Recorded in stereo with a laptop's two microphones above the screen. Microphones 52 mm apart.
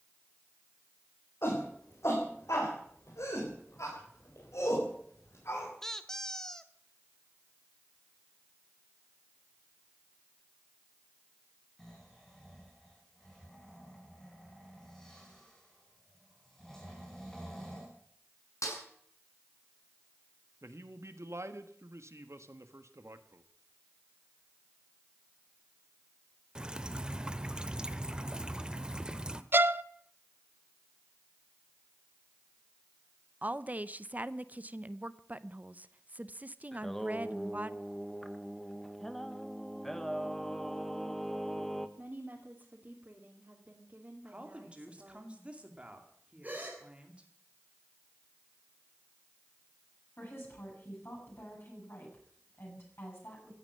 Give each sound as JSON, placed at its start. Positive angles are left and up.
{"t": 1.4, "sound": "a shout", "side_deg": 55, "distance_m": 4.0}
{"t": 5.8, "sound": "a squeak", "side_deg": 10, "distance_m": 0.8}
{"t": 11.8, "sound": "snoring", "side_deg": 10, "distance_m": 4.0}
{"t": 18.6, "sound": "a snare drum", "side_deg": 75, "distance_m": 7.5}
{"t": 20.6, "sound": "a man speaking", "side_deg": -70, "distance_m": 1.5}
{"t": 26.6, "sound": "dripping", "side_deg": -15, "distance_m": 0.7}
{"t": 29.5, "sound": "a violin", "side_deg": -45, "distance_m": 0.5}
{"t": 33.4, "sound": "a woman speaking", "side_deg": -30, "distance_m": 0.7}
{"t": 36.7, "sound": "singing", "side_deg": 5, "distance_m": 1.0}
{"t": 42.0, "sound": "a woman speaking", "side_deg": -35, "distance_m": 3.0}
{"t": 44.2, "sound": "a woman speaking", "side_deg": -25, "distance_m": 2.5}
{"t": 46.4, "sound": "a gasp", "side_deg": -35, "distance_m": 4.0}
{"t": 50.2, "sound": "a woman speaking", "side_deg": 50, "distance_m": 9.0}